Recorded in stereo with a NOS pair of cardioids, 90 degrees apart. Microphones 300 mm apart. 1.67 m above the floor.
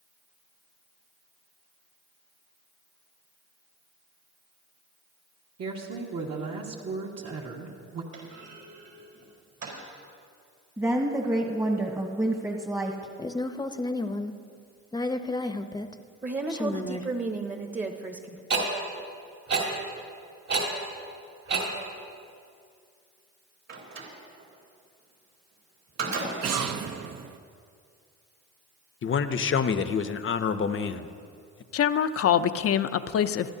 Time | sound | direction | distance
5.6 | a woman speaking | 60° right | 1.9 m
8.1 | a clunk | 70° right | 4.5 m
10.8 | a woman speaking | 10° right | 1.1 m
13.2 | a woman speaking | 15° left | 0.8 m
16.2 | a woman speaking | 25° right | 1.1 m
18.5 | ticking | 60° right | 3.5 m
23.7 | a door slam | 65° right | 3.5 m
26.4 | an explosion | 55° right | 0.9 m
29.0 | a man speaking | 40° left | 0.8 m
31.7 | a woman speaking | 50° left | 0.6 m